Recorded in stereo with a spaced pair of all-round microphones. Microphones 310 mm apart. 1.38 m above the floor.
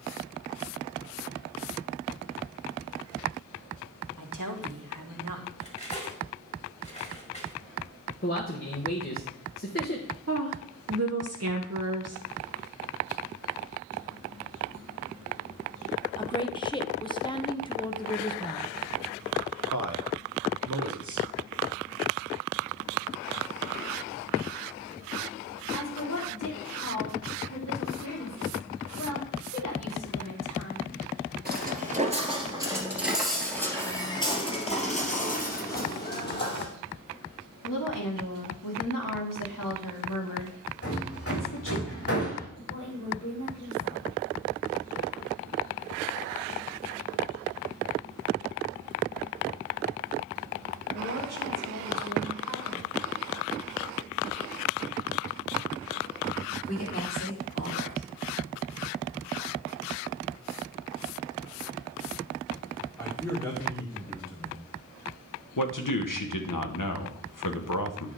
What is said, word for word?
I tell thee, I will not. Who ought to be in wages sufficient? Oh, little scamperers. A great ship was standing toward the river's mouth. Hi, Moses. As for what Dick called her little friends, well, we got used to them in time. Little Angela, within the arms that held her, murmured, "It's the chip. The boy will bring up himself." We get back safe all right. I fear nothing you can do to me. What to do she did not know, for the Brothmen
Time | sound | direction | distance
4.2 | a woman speaking | 80° right | 1.5 m
5.6 | cutlery clinking | 20° left (ahead or behind) | 2.0 m
8.2 | a man speaking | 40° left (ahead or behind) | 1.3 m
10.3 | a woman speaking | 50° right (ahead or behind) | 0.9 m
16.2 | a woman speaking | 15° left (ahead or behind) | 0.8 m
19.7 | a man speaking | 70° right (ahead or behind) | 1.0 m
25.7 | a woman speaking | 75° left (ahead or behind) | 4.5 m
31.4 | footsteps | 30° right (ahead or behind) | 1.8 m
37.6 | a woman speaking | 90° left | 2.5 m
40.8 | hammering | 50° left (ahead or behind) | 4 m
42.6 | a woman speaking | 60° left (ahead or behind) | 5.5 m
50.9 | a woman speaking | 75° left (ahead or behind) | 6 m
56.6 | a woman speaking | 55° left (ahead or behind) | 4 m
63.0 | a man speaking | 5° left (ahead or behind) | 1.8 m
65.6 | a man speaking | 85° left | 1.1 m